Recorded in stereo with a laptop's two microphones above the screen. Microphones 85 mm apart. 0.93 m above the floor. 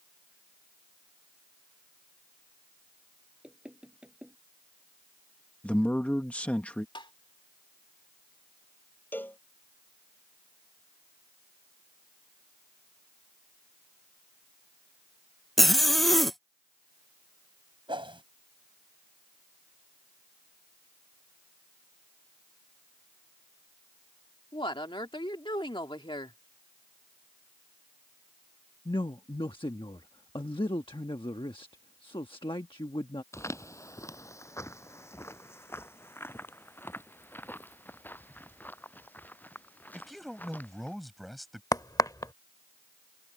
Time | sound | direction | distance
3.4 | knocking | 15° right (ahead or behind) | ?
5.6 | a man speaking | 15° left (ahead or behind) | ?
7.0 | tapping | 75° left (ahead or behind) | ?
9.1 | a cowbell | 20° left (ahead or behind) | ?
15.6 | a zipper | centre (ahead or behind) | ?
17.9 | a whoosh | 85° right | ?
24.5 | a woman speaking | 75° left (ahead or behind) | ?
28.9 | a woman speaking | 80° left | ?
33.3 | footsteps | 35° left (ahead or behind) | ?
39.9 | a man speaking | centre (ahead or behind) | ?
41.7 | a crack | 45° left (ahead or behind) | ?